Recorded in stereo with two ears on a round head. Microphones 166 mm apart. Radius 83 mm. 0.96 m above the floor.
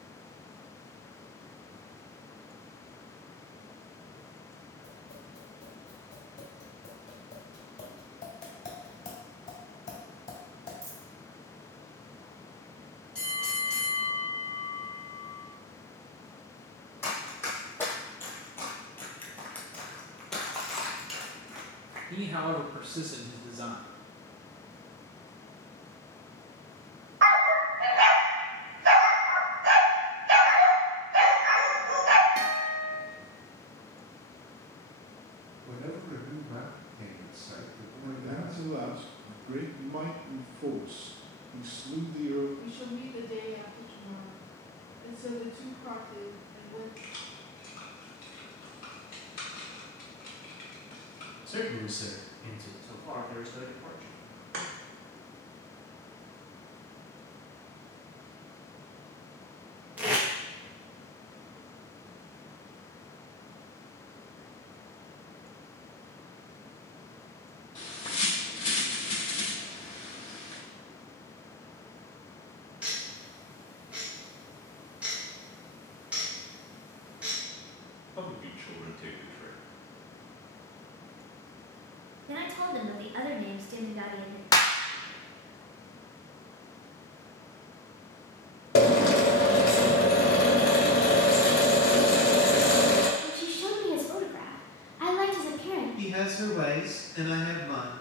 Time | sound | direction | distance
4.8 | tapping | 35° left (ahead or behind) | 1.7 m
10.8 | a dropped coin | 15° right (ahead or behind) | 0.7 m
13.2 | a bell | 5° left (ahead or behind) | 1.0 m
17.0 | running footsteps | 15° left (ahead or behind) | 1.7 m
22.1 | a man speaking | 25° right (ahead or behind) | 0.5 m
27.2 | a dog barking | 65° right (ahead or behind) | 1.3 m
32.4 | a guitar | 65° right (ahead or behind) | 1.2 m
35.6 | a man speaking | 20° right (ahead or behind) | 1.6 m
38.0 | a man speaking | 50° right (ahead or behind) | 0.9 m
42.6 | a woman speaking | 55° left (ahead or behind) | 1.4 m
47.0 | keys jangling | 50° left (ahead or behind) | 1.4 m
51.5 | a man speaking | 30° left (ahead or behind) | 2.0 m
52.8 | a man speaking | 5° left (ahead or behind) | 1.6 m
54.5 | chopping | 75° right (ahead or behind) | 1.1 m
60.0 | tape being pulled | 10° right (ahead or behind) | 0.8 m
67.8 | a bird | 30° left (ahead or behind) | 1.6 m
72.8 | ticking | 5° right (ahead or behind) | 1.2 m
78.2 | a man speaking | 15° left (ahead or behind) | 1.6 m
82.3 | a woman speaking | 65° right (ahead or behind) | 0.9 m
84.5 | a clap | 20° left (ahead or behind) | 0.5 m
88.8 | a drill | 55° left (ahead or behind) | 0.7 m
93.2 | a woman speaking | 10° left (ahead or behind) | 0.8 m
96.0 | a man speaking | 65° left (ahead or behind) | 2 m